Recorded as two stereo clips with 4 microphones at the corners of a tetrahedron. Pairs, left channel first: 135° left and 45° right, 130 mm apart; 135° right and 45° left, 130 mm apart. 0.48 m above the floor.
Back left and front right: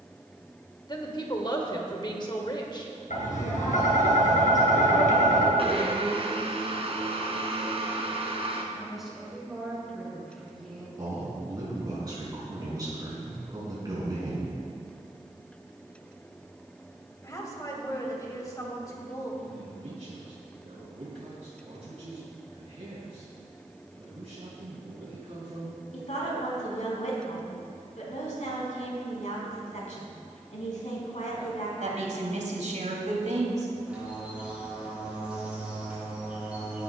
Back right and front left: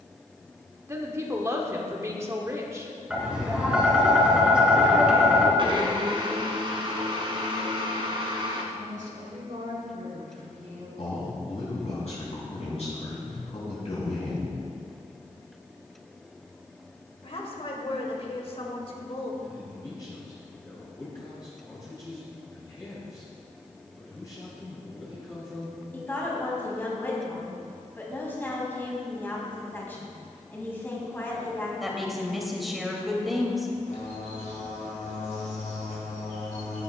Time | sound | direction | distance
0.9 | a woman speaking | 105° left | 1.5 m
3.1 | tapping | 130° left | 2.5 m
5.6 | a blender | 5° right | 1.7 m
8.7 | a woman speaking | 45° left | 4 m
11.0 | a man speaking | 105° right | 4 m
17.2 | a woman speaking | 165° right | 2 m
19.4 | a man speaking | 80° right | 3.5 m
25.9 | a woman speaking | 150° left | 3.5 m
31.8 | a woman speaking | 45° right | 2.5 m
33.9 | a bird | 125° right | 5 m